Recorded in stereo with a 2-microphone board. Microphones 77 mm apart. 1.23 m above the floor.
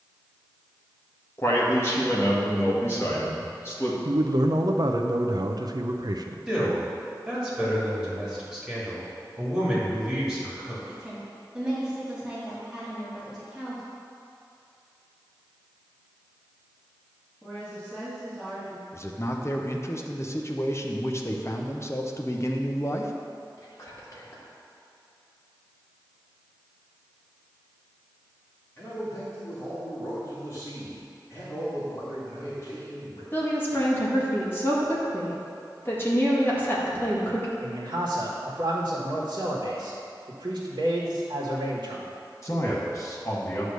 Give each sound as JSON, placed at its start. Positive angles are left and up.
{"t": 1.4, "sound": "a man speaking", "side_deg": 35, "distance_m": 1.6}
{"t": 4.0, "sound": "a man speaking", "side_deg": -55, "distance_m": 0.6}
{"t": 6.5, "sound": "a man speaking", "side_deg": -5, "distance_m": 2.5}
{"t": 10.8, "sound": "a woman speaking", "side_deg": -5, "distance_m": 3.0}
{"t": 17.4, "sound": "a woman speaking", "side_deg": 15, "distance_m": 3.0}
{"t": 18.9, "sound": "a man speaking", "side_deg": 35, "distance_m": 0.7}
{"t": 23.6, "sound": "whispering", "side_deg": 45, "distance_m": 2.0}
{"t": 28.8, "sound": "a man speaking", "side_deg": 40, "distance_m": 2.0}
{"t": 33.3, "sound": "a woman speaking", "side_deg": 30, "distance_m": 1.7}
{"t": 37.6, "sound": "a man speaking", "side_deg": -70, "distance_m": 1.5}
{"t": 42.4, "sound": "a man speaking", "side_deg": 40, "distance_m": 1.4}